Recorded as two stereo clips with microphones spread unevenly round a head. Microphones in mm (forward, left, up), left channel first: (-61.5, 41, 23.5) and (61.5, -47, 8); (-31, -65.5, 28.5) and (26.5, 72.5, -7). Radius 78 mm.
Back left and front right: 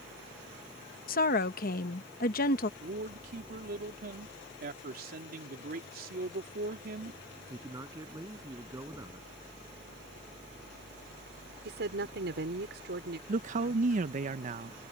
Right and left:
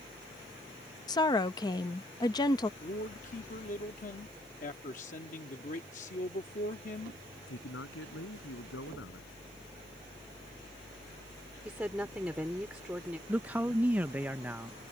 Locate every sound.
1.1 s a woman speaking: 175° left
2.8 s a man speaking: 65° right
7.4 s a man speaking: 105° right
11.7 s a woman speaking: 20° right
13.3 s a man speaking: 5° right